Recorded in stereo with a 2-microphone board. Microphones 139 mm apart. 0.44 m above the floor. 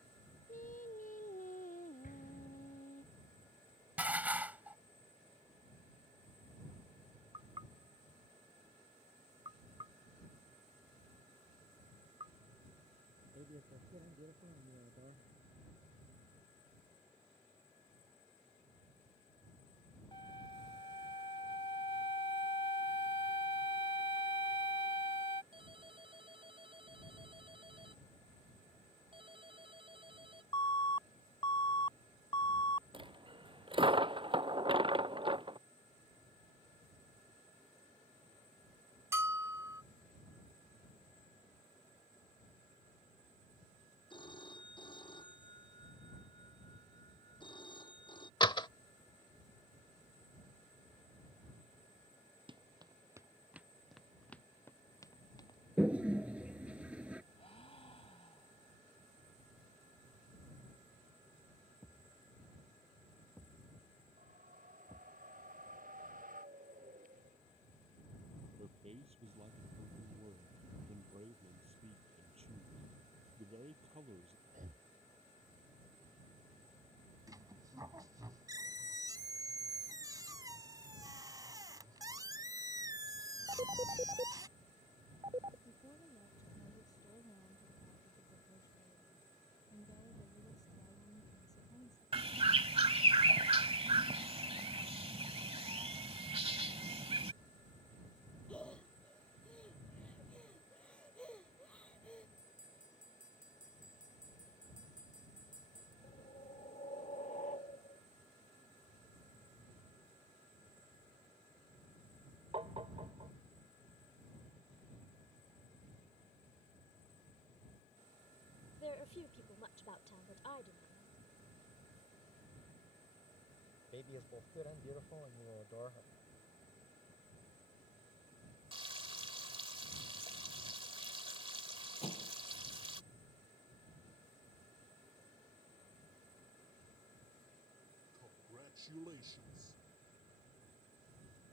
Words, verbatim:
Dia pasti orang dia pun dia tahu. Face was like an open word, when brave men speak and choose. The very colors Before they left, Margaret stole round to the back of the vicarage area, and there the little stallion piece of homestead. There are few people much about town that I do not know. Baby is both good and beautiful, and you will adore her. Congratulations.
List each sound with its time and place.
0.5 s singing: 75° left (ahead or behind)
2.0 s an explosion: 80° left
4.0 s dishes clattering: 10° right (ahead or behind)
7.3 s knocking: 40° right (ahead or behind)
13.3 s a man speaking: 65° right (ahead or behind)
20.1 s a flute: 40° left (ahead or behind)
25.5 s a ringtone: 40° right (ahead or behind)
30.5 s an alarm: 35° left (ahead or behind)
32.9 s a dropped coin: 40° right (ahead or behind)
39.1 s a bell: 20° right (ahead or behind)
44.1 s a phone ringing: 35° left (ahead or behind)
48.4 s a door slam: 35° left (ahead or behind)
52.5 s running footsteps: 35° right (ahead or behind); by 55.6 s 30° left (ahead or behind)
55.8 s a toilet flushing: 10° right (ahead or behind)
57.4 s a gasp: 45° left (ahead or behind)
61.8 s a thud: 15° left (ahead or behind)
64.2 s a whoosh: 85° right
68.6 s a man speaking: 50° right (ahead or behind)
74.5 s breathing: 75° right (ahead or behind)
77.3 s a squeak: 30° right (ahead or behind)
83.5 s a phone ringing: 35° right (ahead or behind)
85.7 s a woman speaking: 25° left (ahead or behind)
92.1 s a bird: 45° right (ahead or behind)
98.5 s breathing: 10° left (ahead or behind)
102.4 s a bell: 65° left (ahead or behind)
106.0 s a whoosh: 60° left (ahead or behind)
112.5 s tapping: 50° right (ahead or behind)
118.8 s a woman speaking: 50° left (ahead or behind)
123.9 s a man speaking: 45° left (ahead or behind)
128.7 s frying: 45° right (ahead or behind)
132.0 s a microwave: 45° left (ahead or behind)
138.1 s a man speaking: 30° right (ahead or behind)